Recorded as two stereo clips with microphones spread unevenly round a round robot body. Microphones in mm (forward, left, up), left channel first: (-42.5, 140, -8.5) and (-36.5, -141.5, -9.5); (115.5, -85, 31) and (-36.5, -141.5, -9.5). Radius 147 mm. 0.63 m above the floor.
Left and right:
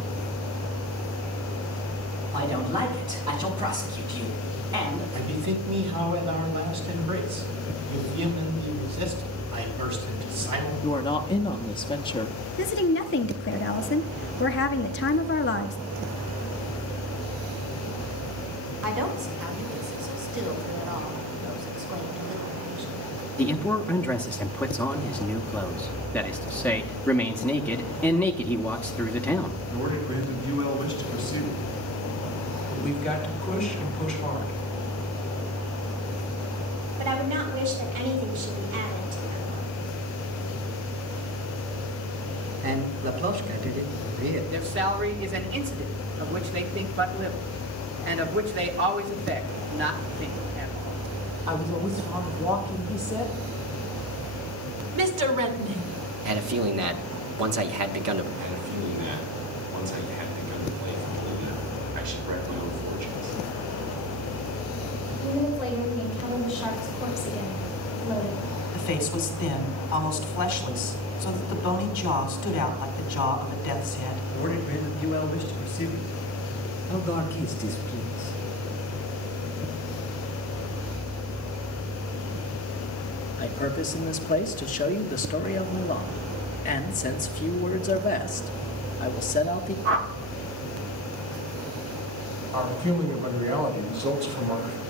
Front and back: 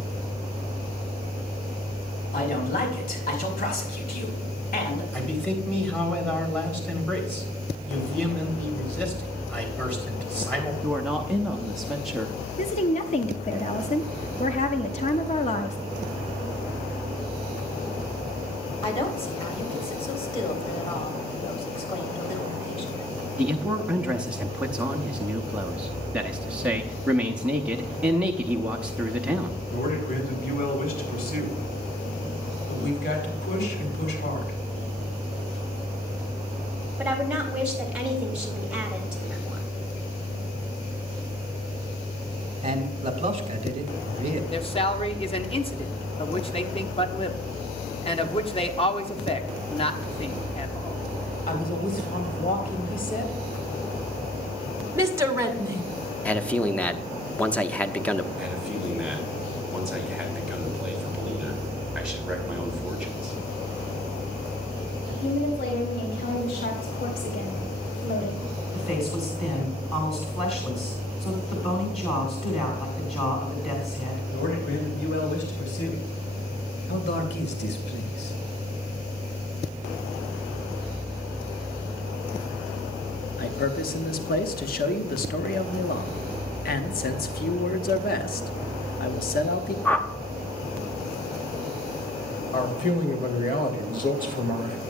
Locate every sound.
2.3 s a man speaking: 15° right, 5 m
5.1 s a man speaking: 65° right, 4 m
10.8 s a woman speaking: 145° left, 0.6 m
12.6 s a woman speaking: 70° left, 0.7 m
18.8 s a woman speaking: 40° right, 3.5 m
23.4 s a man speaking: 170° left, 0.7 m
29.7 s a man speaking: 10° right, 4.5 m
32.7 s a woman speaking: 5° left, 4 m
37.0 s a woman speaking: 80° right, 3.5 m
42.6 s a man speaking: 125° right, 2 m
44.5 s a man speaking: 40° right, 1.4 m
51.5 s a woman speaking: 20° right, 3.5 m
55.0 s a woman speaking: 95° right, 2 m
56.2 s a man speaking: 70° right, 1.0 m
58.4 s a man speaking: 75° right, 4.5 m
65.1 s a woman speaking: straight ahead, 3 m
68.7 s a man speaking: 90° left, 2 m
74.3 s a man speaking: 20° left, 3 m
76.9 s a man speaking: 10° left, 2.5 m
83.4 s a man speaking: 40° left, 0.9 m
89.8 s a whoosh: 75° right, 1.0 m
92.5 s a man speaking: 20° right, 3 m